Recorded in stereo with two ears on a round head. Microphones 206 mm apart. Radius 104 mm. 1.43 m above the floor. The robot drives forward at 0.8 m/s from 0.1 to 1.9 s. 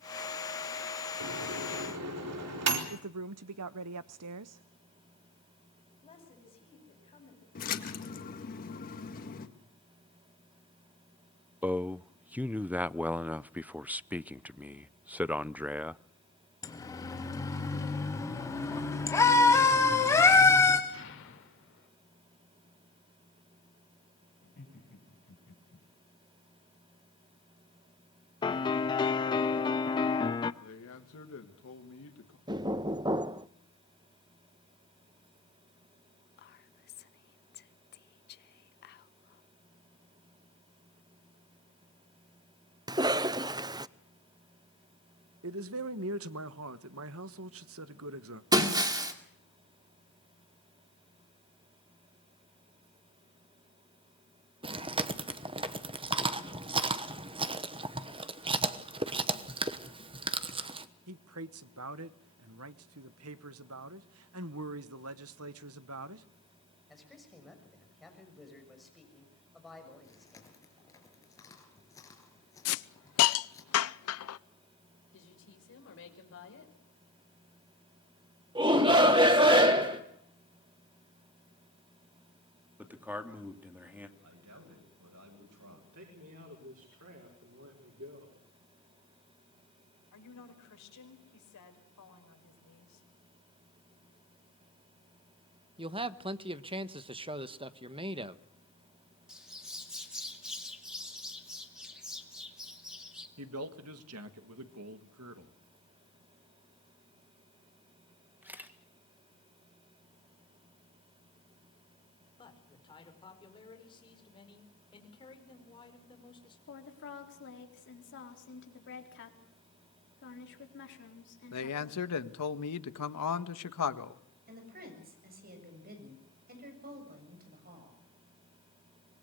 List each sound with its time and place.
1.2 s a microwave: 90° right, 4 m; by 2.8 s 80° right, 4 m
2.9 s a woman speaking: 75° right (ahead or behind), 0.6 m
6.0 s a woman speaking: 25° left (ahead or behind), 9 m
7.5 s a splash: 40° left (ahead or behind), 1.9 m
11.6 s a man speaking: 5° right (ahead or behind), 0.5 m
16.6 s a siren: 15° left (ahead or behind), 2.5 m; by 20.8 s 10° left (ahead or behind), 4.5 m
20.9 s an explosion: 60° left (ahead or behind), 4.5 m
24.4 s laughter: 45° left (ahead or behind), 7 m
28.4 s a piano: 20° left (ahead or behind), 0.8 m
30.6 s a man speaking: 65° left (ahead or behind), 2 m
32.5 s knocking: 20° right (ahead or behind), 0.5 m
36.4 s whispering: 45° left (ahead or behind), 0.9 m
42.9 s a cough: 15° right (ahead or behind), 0.7 m
45.4 s a man speaking: 65° right (ahead or behind), 1.2 m
48.5 s breaking glass: 20° right (ahead or behind), 2.5 m
54.6 s chewing: 25° right (ahead or behind), 1.1 m
61.1 s a man speaking: 65° right (ahead or behind), 1.2 m
66.9 s a man speaking: centre (ahead or behind), 6 m
70.0 s chewing: 15° left (ahead or behind), 5 m
72.7 s a hiss: 70° left (ahead or behind), 0.8 m
75.1 s a woman speaking: 60° left (ahead or behind), 5.5 m
78.5 s a shout: 20° right (ahead or behind), 3 m
82.8 s a man speaking: 10° right (ahead or behind), 2.5 m
84.2 s a man speaking: 75° right (ahead or behind), 9 m
85.9 s a man speaking: 60° right (ahead or behind), 5 m
90.1 s a woman speaking: 85° left, 5.5 m
95.8 s a man speaking: 25° right (ahead or behind), 1.1 m
99.3 s a bird: 5° right (ahead or behind), 2 m
103.4 s a man speaking: 70° right (ahead or behind), 1.9 m
108.4 s a camera shutter: 10° right (ahead or behind), 1.8 m
112.4 s a man speaking: 20° left (ahead or behind), 5 m
116.7 s a woman speaking: 55° left (ahead or behind), 4 m
121.5 s a man speaking: 80° left, 1.5 m
124.5 s a woman speaking: 45° right (ahead or behind), 7.5 m